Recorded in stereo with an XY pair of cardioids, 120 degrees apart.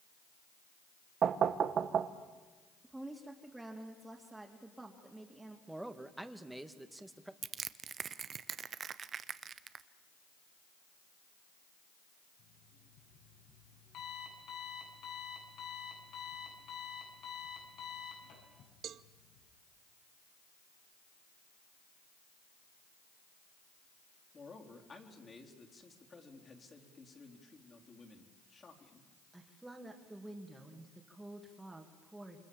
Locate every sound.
1.2 s knocking: 50° right, 1.4 m
2.8 s a woman speaking: 10° right, 3 m
5.7 s a man speaking: 10° right, 1.9 m
7.4 s crushing: 40° right, 0.9 m
12.4 s an alarm clock: 70° left, 8.5 m
18.8 s a cowbell: 55° right, 0.6 m
24.3 s a man speaking: 30° left, 4 m
29.3 s a woman speaking: 10° right, 2.5 m